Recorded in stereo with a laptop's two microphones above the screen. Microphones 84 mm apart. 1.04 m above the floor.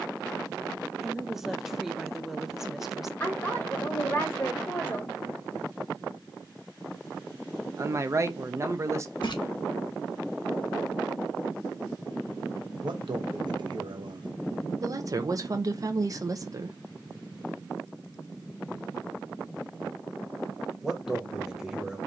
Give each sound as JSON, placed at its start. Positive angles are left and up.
{"t": 1.0, "sound": "a woman speaking", "side_deg": -5, "distance_m": 0.6}
{"t": 3.2, "sound": "a woman speaking", "side_deg": 25, "distance_m": 2.5}
{"t": 7.8, "sound": "a man speaking", "side_deg": -35, "distance_m": 0.6}
{"t": 9.2, "sound": "a splash", "side_deg": 65, "distance_m": 0.8}
{"t": 12.8, "sound": "a man speaking", "side_deg": -65, "distance_m": 0.9}
{"t": 14.8, "sound": "a woman speaking", "side_deg": -45, "distance_m": 0.7}
{"t": 20.8, "sound": "a man speaking", "side_deg": -10, "distance_m": 1.7}